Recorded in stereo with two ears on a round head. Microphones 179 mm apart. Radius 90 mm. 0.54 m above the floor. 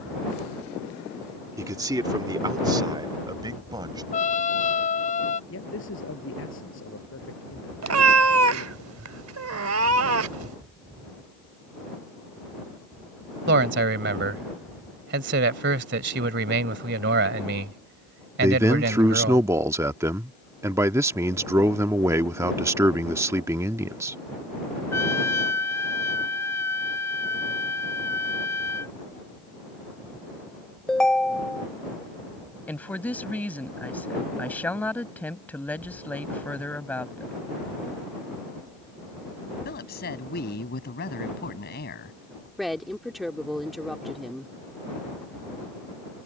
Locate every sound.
1.6 s a man speaking: 15° right (ahead or behind); by 4.0 s 20° right (ahead or behind)
4.1 s a trumpet: 40° left (ahead or behind)
5.5 s a man speaking: 70° left (ahead or behind)
7.8 s a cat meowing: 80° right
13.5 s a man speaking: 55° right (ahead or behind)
18.4 s a man speaking: 15° right (ahead or behind)
24.9 s a trumpet: 15° left (ahead or behind)
30.9 s a ringtone: 5° left (ahead or behind)
32.7 s a woman speaking: 10° left (ahead or behind)
39.6 s a woman speaking: 55° left (ahead or behind)
42.6 s a woman speaking: centre (ahead or behind)